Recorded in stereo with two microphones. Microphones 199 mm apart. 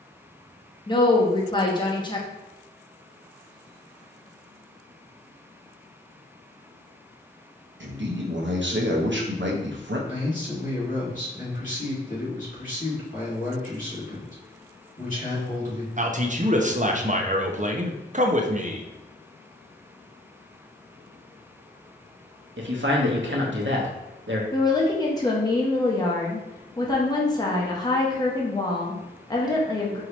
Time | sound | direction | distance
0.9 | a woman speaking | 25° left (ahead or behind) | 0.9 m
7.8 | a man speaking | 65° right (ahead or behind) | 0.9 m
10.1 | a man speaking | 40° left (ahead or behind) | 2.0 m
16.0 | a man speaking | 40° right (ahead or behind) | 0.6 m
22.6 | a man speaking | 70° right (ahead or behind) | 0.9 m
24.5 | a woman speaking | 20° left (ahead or behind) | 0.8 m